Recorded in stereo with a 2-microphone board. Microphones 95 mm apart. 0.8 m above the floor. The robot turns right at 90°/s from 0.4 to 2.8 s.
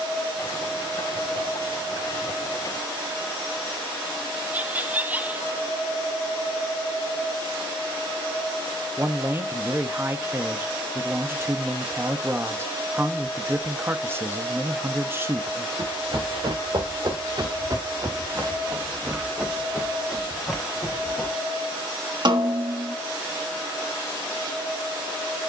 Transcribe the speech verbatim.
One lank and very high carriage with longitudinal metallic rods hung with the dripping carcasses of many hundred sheep.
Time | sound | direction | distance
4.5 | laughter | 20° right (ahead or behind) | 0.5 m
9.0 | a man speaking | 25° right (ahead or behind) | 1.0 m
15.8 | running footsteps | 65° right (ahead or behind) | 5.5 m
22.2 | a snare drum | 55° right (ahead or behind) | 1.7 m